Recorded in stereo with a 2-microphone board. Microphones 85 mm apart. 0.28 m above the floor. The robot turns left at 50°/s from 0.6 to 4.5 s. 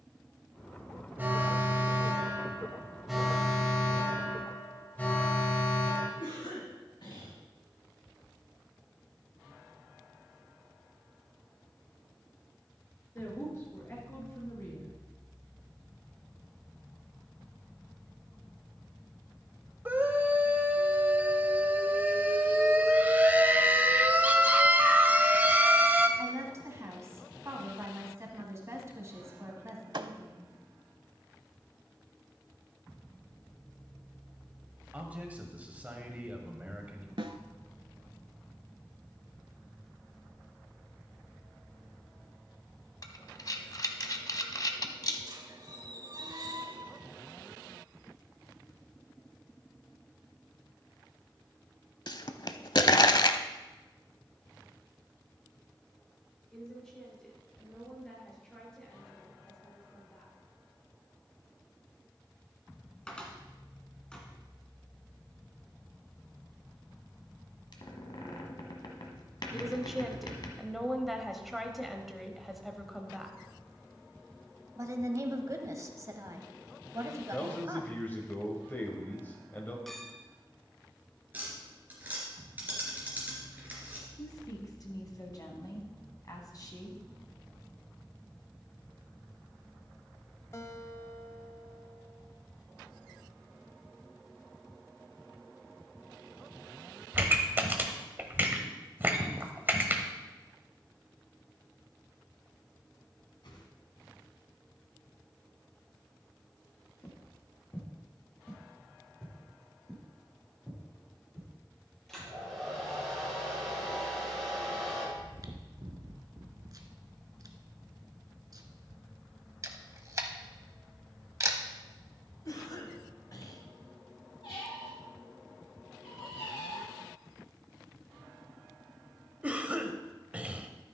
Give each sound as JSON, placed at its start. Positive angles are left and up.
{"t": 1.2, "sound": "an alarm", "side_deg": -20, "distance_m": 1.7}
{"t": 6.2, "sound": "a cough", "side_deg": 65, "distance_m": 6.0}
{"t": 13.2, "sound": "a woman speaking", "side_deg": 30, "distance_m": 4.0}
{"t": 19.9, "sound": "a scream", "side_deg": -20, "distance_m": 0.9}
{"t": 26.2, "sound": "a woman speaking", "side_deg": -35, "distance_m": 2.0}
{"t": 29.9, "sound": "a thud", "side_deg": -60, "distance_m": 0.5}
{"t": 34.9, "sound": "a man speaking", "side_deg": -20, "distance_m": 1.6}
{"t": 37.2, "sound": "a snare drum", "side_deg": -85, "distance_m": 0.7}
{"t": 43.0, "sound": "breathing", "side_deg": 45, "distance_m": 0.9}
{"t": 45.3, "sound": "a squeak", "side_deg": -55, "distance_m": 1.0}
{"t": 52.1, "sound": "a pop", "side_deg": 55, "distance_m": 0.6}
{"t": 56.5, "sound": "a woman speaking", "side_deg": 10, "distance_m": 4.5}
{"t": 63.1, "sound": "a cupboard door", "side_deg": 10, "distance_m": 2.0}
{"t": 67.7, "sound": "a squeak", "side_deg": 60, "distance_m": 1.5}
{"t": 69.5, "sound": "a woman speaking", "side_deg": 0, "distance_m": 1.0}
{"t": 74.8, "sound": "a woman speaking", "side_deg": -40, "distance_m": 1.1}
{"t": 77.3, "sound": "a man speaking", "side_deg": 25, "distance_m": 1.5}
{"t": 79.9, "sound": "a clink", "side_deg": 5, "distance_m": 1.6}
{"t": 81.3, "sound": "tapping", "side_deg": -20, "distance_m": 3.0}
{"t": 84.2, "sound": "a woman speaking", "side_deg": 50, "distance_m": 2.0}
{"t": 90.5, "sound": "a guitar", "side_deg": 35, "distance_m": 0.8}
{"t": 97.1, "sound": "a pop", "side_deg": -25, "distance_m": 1.1}
{"t": 103.4, "sound": "a whoosh", "side_deg": 60, "distance_m": 2.0}
{"t": 107.0, "sound": "footsteps", "side_deg": 35, "distance_m": 5.5}
{"t": 112.1, "sound": "a hair dryer", "side_deg": 5, "distance_m": 6.0}
{"t": 115.2, "sound": "chewing", "side_deg": -50, "distance_m": 1.1}
{"t": 119.6, "sound": "a camera shutter", "side_deg": -40, "distance_m": 1.0}
{"t": 122.5, "sound": "a cough", "side_deg": 50, "distance_m": 1.6}
{"t": 124.4, "sound": "a squeak", "side_deg": 80, "distance_m": 5.0}
{"t": 129.4, "sound": "a cough", "side_deg": -15, "distance_m": 0.9}